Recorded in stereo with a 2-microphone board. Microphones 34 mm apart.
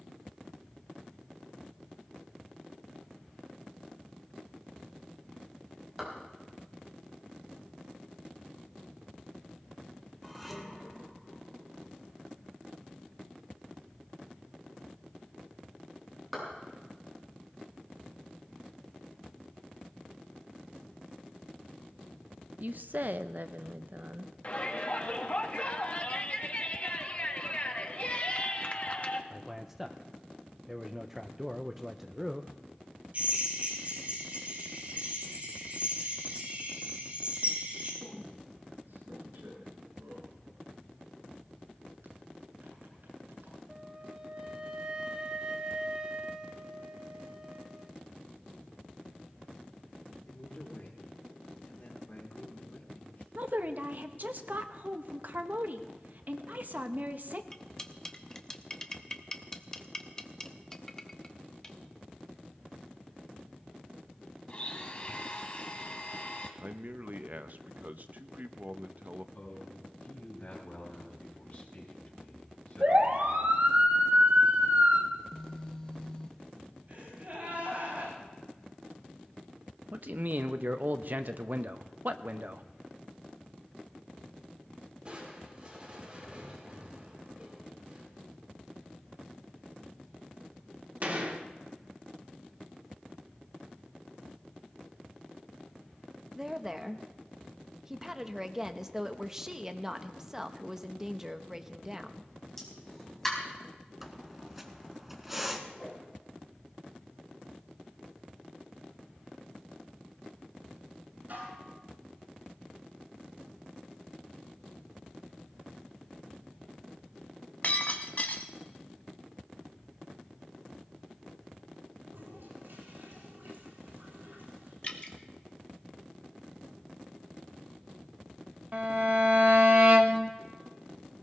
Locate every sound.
6.0 s a clap: 10° right (ahead or behind), 5 m
10.2 s dishes clattering: centre (ahead or behind), 2.5 m
16.3 s a clap: 5° right (ahead or behind), 6.5 m
22.6 s a woman speaking: 55° right (ahead or behind), 0.7 m
24.4 s a shout: 40° left (ahead or behind), 1.7 m
29.3 s a man speaking: 10° right (ahead or behind), 0.5 m
33.1 s a drill: 40° right (ahead or behind), 5 m
38.0 s a squeak: 80° right, 8 m
43.7 s a flute: 25° right (ahead or behind), 0.8 m
50.3 s a man speaking: 55° left (ahead or behind), 3.5 m
53.3 s a woman speaking: 55° right (ahead or behind), 0.9 m
57.5 s cutlery clinking: 15° left (ahead or behind), 1.0 m
64.5 s a blender: 35° left (ahead or behind), 1.7 m
66.6 s a man speaking: 50° right (ahead or behind), 0.7 m
69.3 s a man speaking: 50° left (ahead or behind), 5.5 m
72.8 s a siren: 60° right (ahead or behind), 2.5 m; by 75.0 s 45° right (ahead or behind), 1.3 m
75.1 s a phone buzzing: 20° left (ahead or behind), 0.7 m
76.9 s a gasp: 45° right (ahead or behind), 8 m
79.9 s a man speaking: 55° right (ahead or behind), 0.8 m
85.0 s crushing: 30° right (ahead or behind), 4 m
91.0 s a gunshot: 55° right (ahead or behind), 1.8 m
96.3 s a woman speaking: 15° right (ahead or behind), 1.0 m
102.6 s a pop: 10° left (ahead or behind), 4.5 m
104.0 s a squeak: 10° right (ahead or behind), 1.7 m
105.7 s a whoosh: 10° left (ahead or behind), 9 m
111.3 s dishes clattering: 60° right (ahead or behind), 8 m
117.6 s breaking glass: 50° left (ahead or behind), 1.3 m
122.1 s a toilet flushing: 80° right, 7.5 m
124.8 s dripping: 40° left (ahead or behind), 1.3 m
128.7 s a violin: 45° right (ahead or behind), 1.1 m